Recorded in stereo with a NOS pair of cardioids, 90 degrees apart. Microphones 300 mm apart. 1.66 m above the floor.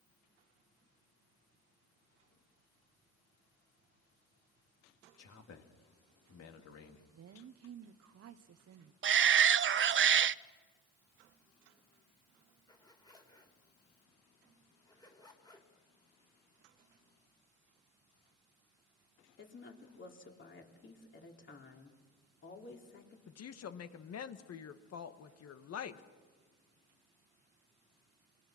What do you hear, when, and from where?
5.2 s a man speaking: 60° left, 3 m
7.1 s a woman speaking: 55° right, 1.0 m
9.0 s a shout: 40° right, 0.7 m
12.7 s a zipper: 15° left, 3.5 m
19.4 s a woman speaking: 40° left, 4 m
23.3 s a woman speaking: 60° left, 1.5 m